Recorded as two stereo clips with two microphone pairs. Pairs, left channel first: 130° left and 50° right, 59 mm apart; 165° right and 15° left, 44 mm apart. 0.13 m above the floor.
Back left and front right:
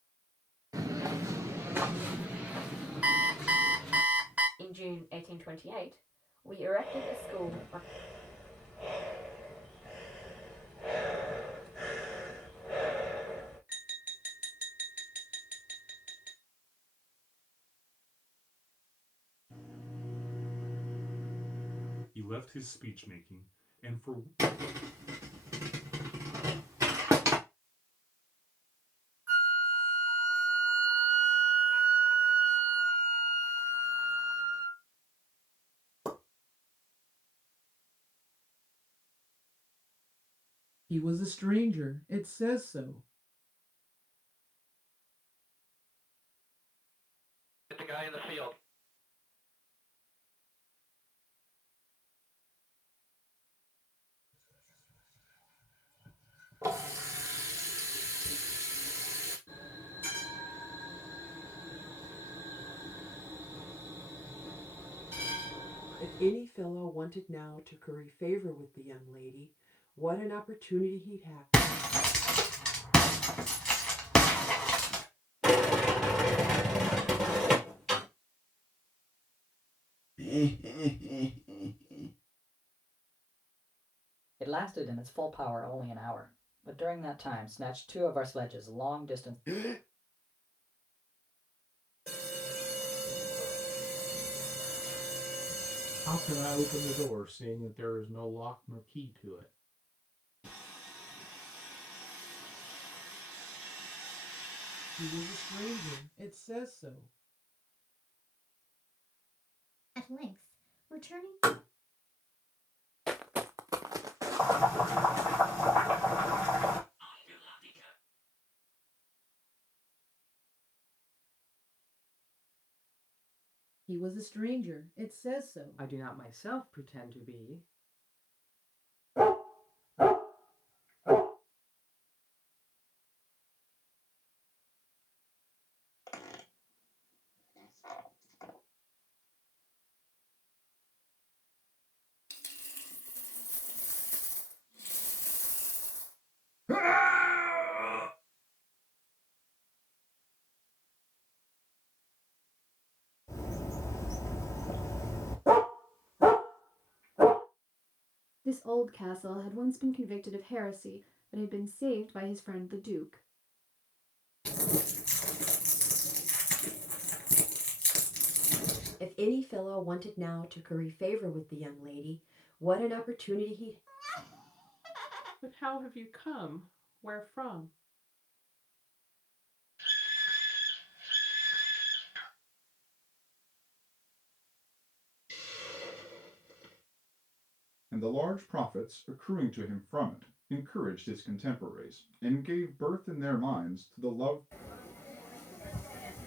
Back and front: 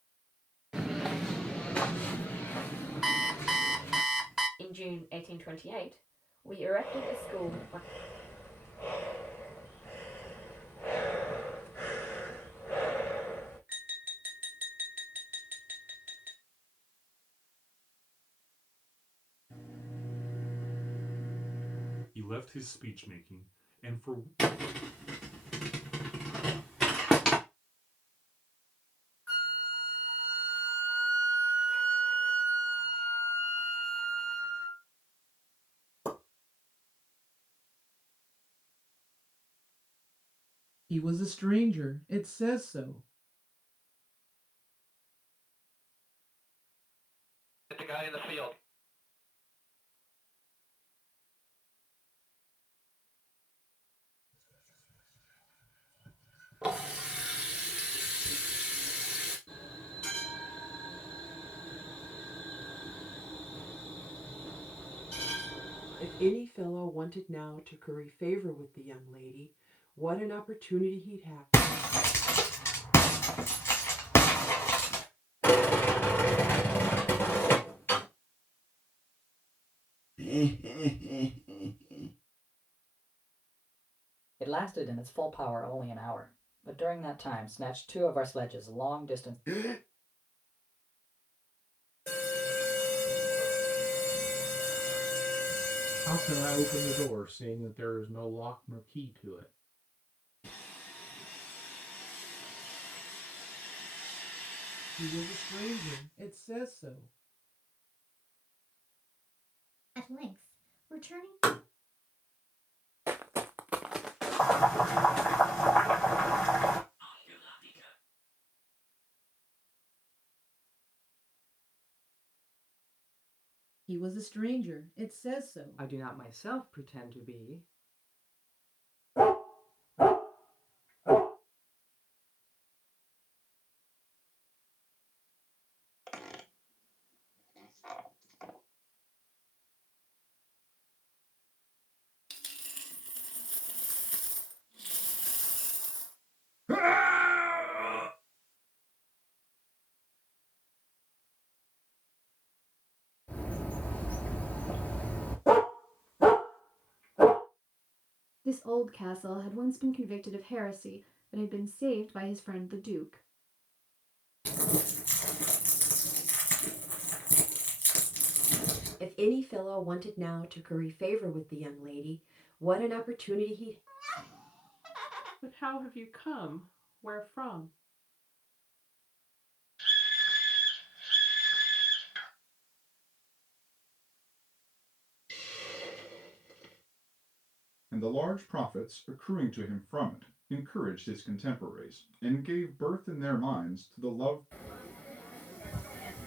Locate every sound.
0.7 s footsteps: 65° right, 0.9 m; by 4.0 s 140° right, 2 m
3.0 s an alarm clock: 60° right, 0.6 m
4.6 s a woman speaking: 105° right, 4 m
6.8 s breathing: 130° right, 3 m
13.7 s tapping: straight ahead, 1.6 m
19.5 s a microwave: 150° right, 2.5 m
22.1 s a man speaking: 165° left, 1.4 m
24.4 s a thud: 85° right, 1.7 m
29.3 s a flute: 105° right, 3.5 m
36.0 s a pop: 130° right, 3 m
40.9 s a woman speaking: 40° right, 1.4 m
47.7 s a man speaking: 115° right, 1.1 m
54.3 s whispering: 130° right, 3 m
56.6 s a running tap: 50° right, 1.4 m
59.5 s a bell: 100° right, 4 m
66.0 s a woman speaking: 160° left, 1.3 m
71.5 s breaking glass: 150° right, 2 m
75.4 s a rattle: 135° right, 2 m
80.2 s laughter: straight behind, 1.2 m
84.4 s a man speaking: 120° right, 3 m
89.5 s a gasp: 175° left, 0.7 m
92.1 s an alarm: 120° right, 4 m
96.0 s a man speaking: 140° right, 3 m
100.4 s sawing: 120° right, 2.5 m
105.0 s a woman speaking: 140° right, 2.5 m
110.0 s a woman speaking: 55° left, 1.5 m
111.4 s tapping: 95° right, 2.5 m
113.1 s footsteps: 45° left, 0.8 m; by 115.3 s 85° right, 2.5 m
114.4 s boiling: 115° right, 4 m
117.0 s whispering: 145° right, 3 m
123.9 s a woman speaking: 80° right, 1.6 m
125.8 s a man speaking: 175° left, 1.2 m
129.2 s a dog barking: 135° right, 2.5 m
136.1 s a squeak: 120° left, 0.9 m
142.3 s a dropped coin: 115° left, 1.0 m
146.7 s a scream: 65° left, 1.5 m
153.3 s a bird: 150° left, 0.8 m
155.5 s a dog barking: 95° right, 1.9 m
158.4 s a woman speaking: 15° right, 1.5 m
164.4 s crumpling: 160° right, 2 m
169.0 s a woman speaking: 60° left, 1.6 m
173.9 s laughter: 50° left, 1.2 m
175.4 s a woman speaking: 135° right, 1.5 m
179.8 s a scream: 80° right, 2.5 m
185.3 s a hiss: 110° right, 3 m
187.9 s a man speaking: 105° right, 1.7 m
194.5 s frying: 165° left, 1.3 m